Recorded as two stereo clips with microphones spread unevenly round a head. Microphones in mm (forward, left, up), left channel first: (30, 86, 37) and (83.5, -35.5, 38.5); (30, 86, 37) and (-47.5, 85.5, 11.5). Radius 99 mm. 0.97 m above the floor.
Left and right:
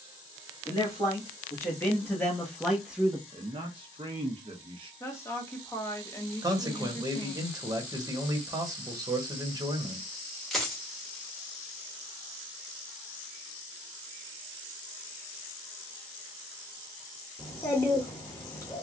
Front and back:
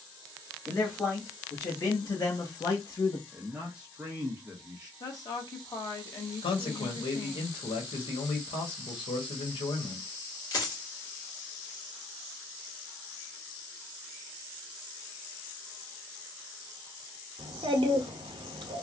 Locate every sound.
0.7 s a man speaking: 50° left, 1.8 m; by 3.2 s 10° right, 0.8 m
3.3 s a man speaking: 115° right, 0.5 m
5.0 s a woman speaking: 45° left, 1.3 m
6.4 s a man speaking: 5° right, 1.2 m
10.5 s a dropped coin: 25° left, 1.5 m
17.4 s a child speaking: 170° right, 0.7 m